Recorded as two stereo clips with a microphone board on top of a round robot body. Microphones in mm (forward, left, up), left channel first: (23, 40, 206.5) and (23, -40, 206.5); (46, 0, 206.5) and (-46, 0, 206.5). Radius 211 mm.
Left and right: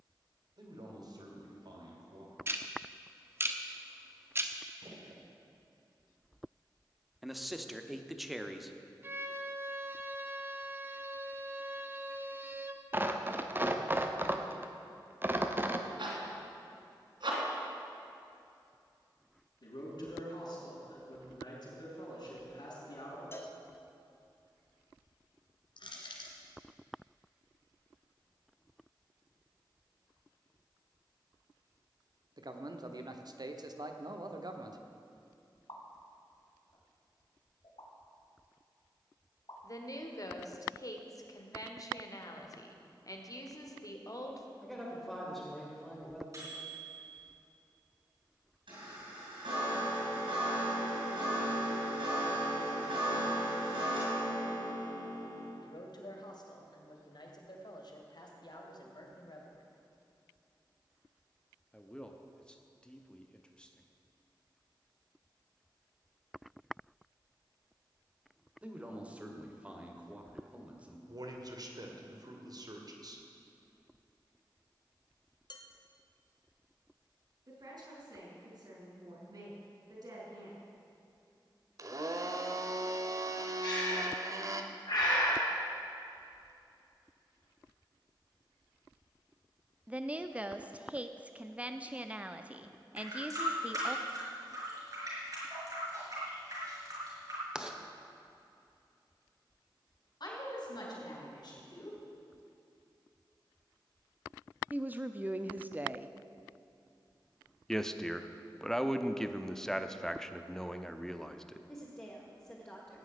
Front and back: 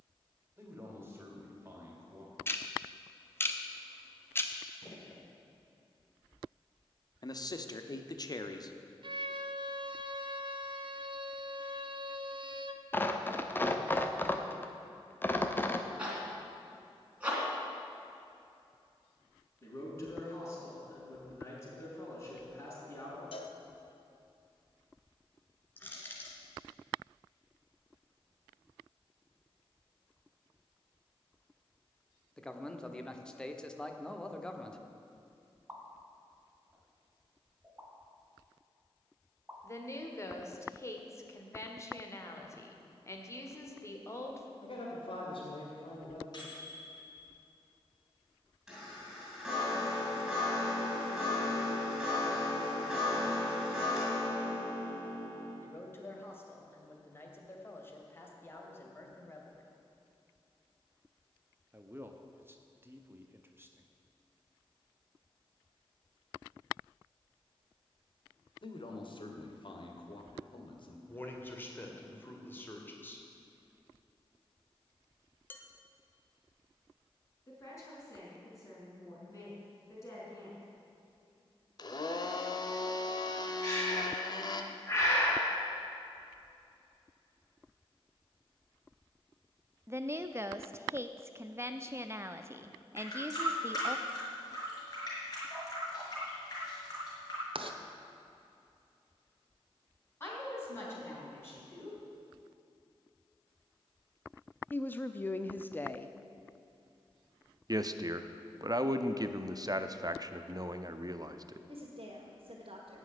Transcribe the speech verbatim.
They would almost certainly find one. And the sister ate the cherries. They rode to their hospital, and when the Knights of the Fellowship passed the hour, the government of the United States is like no other government. The new ghost hates conventionality and uses the old... I got up at five this morning to find a lovely... They rode to their hospital, and when the Knights of their Fellowship passed the hours in mirth and revelry. I will. It's deeply interesting. They would almost certainly find cooperative elements and mornings are spent in fruitless searches. The French have a saying concerning the war of Maine, the dead hang. The new ghost hates conventionality and uses the old... I know as much as I should do. He was reviewing his day. Yes, dear, but I wouldn't give him the satisfaction of knowing I realized it. Missus Dale, said the doctor,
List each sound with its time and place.
0.6 s a man speaking: 115° right, 3 m
2.5 s ticking: 50° right, 1.4 m
4.8 s a gunshot: 55° right, 2 m
7.2 s a man speaking: straight ahead, 1.3 m
9.0 s a violin: 150° right, 0.8 m
12.9 s tearing paper: 50° right, 1.2 m
16.0 s a zipper: 100° right, 3 m
19.6 s a man speaking: 65° left, 5.5 m
23.3 s a cowbell: 30° left, 0.9 m
25.8 s crushing: 70° left, 2.0 m
32.4 s a man speaking: 80° right, 1.4 m
35.7 s a pop: 110° left, 2.5 m
39.6 s a woman speaking: 55° left, 2 m
44.6 s a man speaking: straight ahead, 3 m
46.3 s a microwave: 45° right, 5.5 m
48.7 s a chime: 95° right, 6.5 m
55.6 s a man speaking: 65° left, 2.5 m
61.7 s a man speaking: 155° left, 1.2 m
68.6 s a man speaking: 15° right, 2 m
71.1 s a man speaking: 65° right, 2.5 m
75.5 s dishes clattering: 70° left, 1.5 m
77.5 s a woman speaking: 55° right, 5 m
81.8 s a blender: 45° right, 1.0 m
83.6 s breathing: 60° left, 5.5 m
89.9 s a woman speaking: 150° right, 0.9 m
93.0 s a running tap: 50° right, 5.5 m
97.5 s writing: 170° right, 1.2 m
100.2 s a woman speaking: 65° left, 4 m
104.7 s a woman speaking: 45° right, 0.9 m
107.7 s a man speaking: 170° left, 0.9 m
111.7 s a woman speaking: 160° left, 1.8 m